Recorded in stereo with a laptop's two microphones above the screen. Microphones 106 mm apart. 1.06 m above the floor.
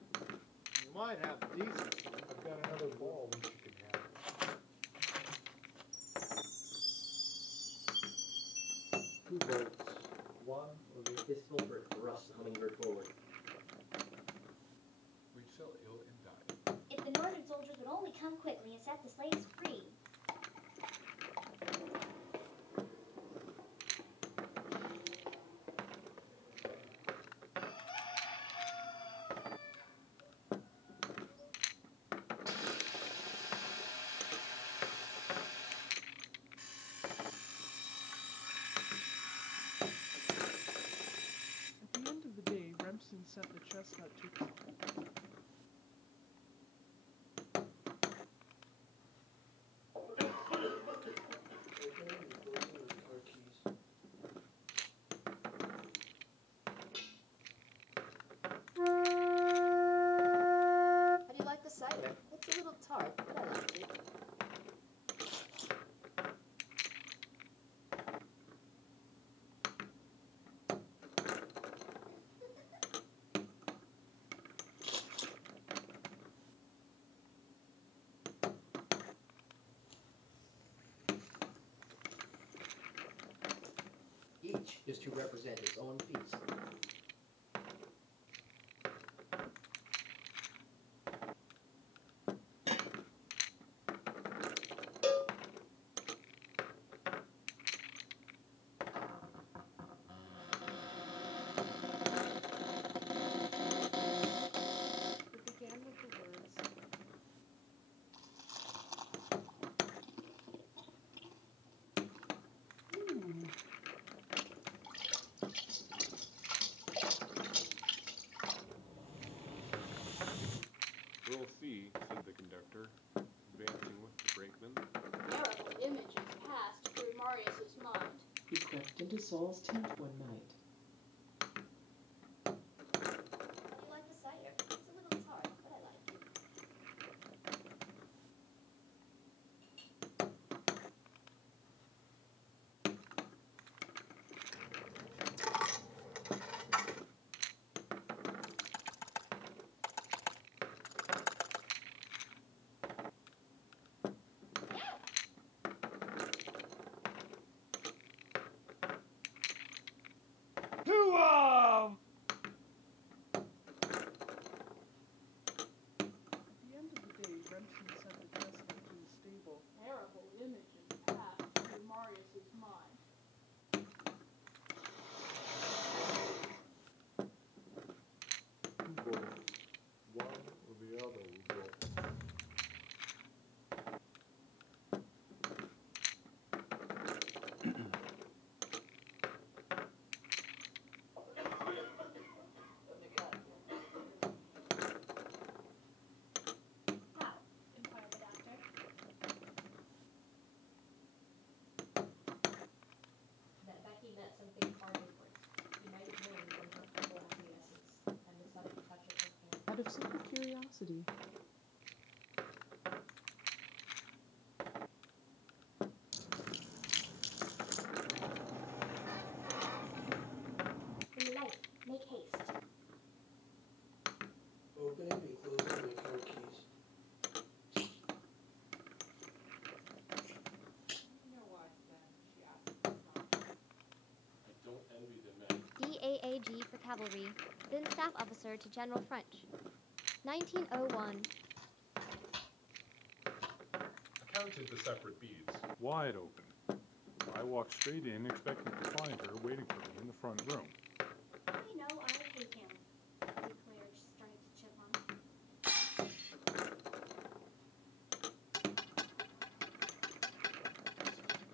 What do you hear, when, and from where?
0.8 s a man speaking: centre (ahead or behind), 1.7 m; by 3.2 s 60° left (ahead or behind), 1.5 m
2.3 s a man speaking: 15° right (ahead or behind), 3.5 m
4.2 s scissors: 10° right (ahead or behind), 0.8 m
5.9 s a chime: 35° right (ahead or behind), 3 m
9.3 s a man speaking: 80° right, 5.5 m
11.3 s a man speaking: 80° right, 9 m
15.3 s a man speaking: 80° right, 8 m
16.9 s a woman speaking: 70° right (ahead or behind), 4 m
20.3 s a rattle: 80° right, 2 m
21.6 s footsteps: 30° right (ahead or behind), 4.5 m; by 27.2 s 40° right (ahead or behind), 7.5 m
27.6 s a bird: 45° left (ahead or behind), 0.7 m
32.5 s a hiss: 30° right (ahead or behind), 2.5 m
36.6 s an alarm clock: 15° right (ahead or behind), 3.5 m
41.8 s a woman speaking: 5° left (ahead or behind), 1.0 m
44.4 s tapping: 35° right (ahead or behind), 1.3 m
50.0 s a cough: 80° right, 5.5 m
51.8 s keys jangling: 50° right (ahead or behind), 9 m
56.9 s dishes clattering: 55° right (ahead or behind), 5.5 m
58.8 s a flute: 30° right (ahead or behind), 0.5 m
61.3 s a woman speaking: 30° right (ahead or behind), 2.5 m
65.2 s scissors: 55° right (ahead or behind), 9.5 m
72.1 s a giggle: 75° right (ahead or behind), 5 m
74.8 s scissors: 60° right (ahead or behind), 2 m
79.7 s footsteps: 60° left (ahead or behind), 2.0 m; by 85.4 s 80° right, 5 m
84.4 s a man speaking: 80° right, 6.5 m
89.4 s knocking: 80° right, 0.8 m
95.0 s a cowbell: 10° right (ahead or behind), 1.1 m
98.9 s a cupboard door: 45° right (ahead or behind), 2 m
105.3 s a woman speaking: centre (ahead or behind), 1.6 m
108.1 s chewing: 35° right (ahead or behind), 6.5 m
114.4 s a splash: 10° right (ahead or behind), 1.9 m
118.6 s an explosion: 70° right (ahead or behind), 6.5 m
121.3 s a man speaking: 20° right (ahead or behind), 1.8 m
125.3 s a woman speaking: 50° right (ahead or behind), 3 m
128.5 s a woman speaking: 55° right (ahead or behind), 1.9 m
133.7 s a woman speaking: 65° right (ahead or behind), 4 m
139.6 s a clink: 70° right (ahead or behind), 6.5 m
144.5 s a dropped coin: 15° right (ahead or behind), 1.9 m
148.4 s typing on a keyboard: 25° left (ahead or behind), 2.5 m
154.7 s a zipper: 15° left (ahead or behind), 1.3 m
160.9 s a shout: 70° right (ahead or behind), 0.7 m
166.5 s a woman speaking: 30° right (ahead or behind), 2.5 m
169.8 s a woman speaking: 35° right (ahead or behind), 2 m
174.8 s a whoosh: 75° right (ahead or behind), 9.5 m
178.9 s a man speaking: 25° right (ahead or behind), 1.5 m
181.8 s a thud: 20° left (ahead or behind), 1.6 m
187.6 s throat clearing: 65° right (ahead or behind), 0.7 m
191.2 s a cough: 75° right (ahead or behind), 5 m
197.2 s a woman speaking: 60° right (ahead or behind), 3 m
203.6 s a woman speaking: 70° right (ahead or behind), 6 m
209.7 s a woman speaking: 40° left (ahead or behind), 0.8 m
216.1 s dripping: 25° right (ahead or behind), 6 m
218.1 s a sliding door: 25° right (ahead or behind), 0.7 m
221.2 s a woman speaking: 80° right, 6 m
224.8 s keys jangling: 55° right (ahead or behind), 10 m
231.0 s a woman speaking: 70° right (ahead or behind), 4 m
234.4 s a man speaking: 45° right (ahead or behind), 7.5 m
235.8 s a woman speaking: 5° right (ahead or behind), 0.5 m
241.4 s chopping: 70° right (ahead or behind), 5 m
244.2 s a man speaking: 15° right (ahead or behind), 4 m
245.8 s a man speaking: 25° left (ahead or behind), 0.7 m
251.5 s a woman speaking: 85° right, 6 m
255.6 s breaking glass: 15° right (ahead or behind), 0.7 m
258.5 s ticking: 30° left (ahead or behind), 1.0 m